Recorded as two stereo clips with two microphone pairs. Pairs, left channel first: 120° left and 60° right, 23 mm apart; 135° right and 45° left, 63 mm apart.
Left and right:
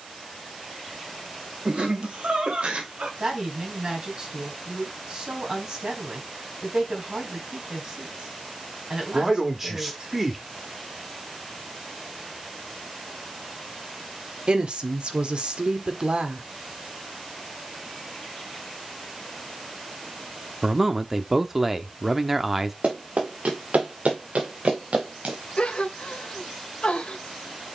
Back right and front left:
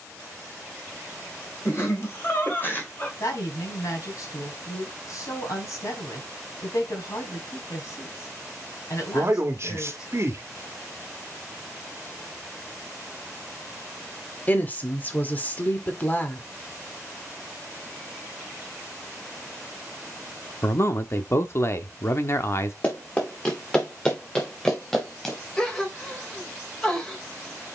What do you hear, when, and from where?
1.6 s laughter: 95° right, 4 m; by 3.1 s 80° right, 2.5 m
3.2 s a woman speaking: 110° right, 4 m
9.1 s a man speaking: 15° left, 1.6 m
14.5 s a woman speaking: 85° right, 1.6 m
20.6 s a man speaking: 130° right, 0.9 m
22.8 s running footsteps: 75° right, 4.5 m; by 25.4 s 55° right, 3.5 m
25.6 s a gasp: 140° left, 2 m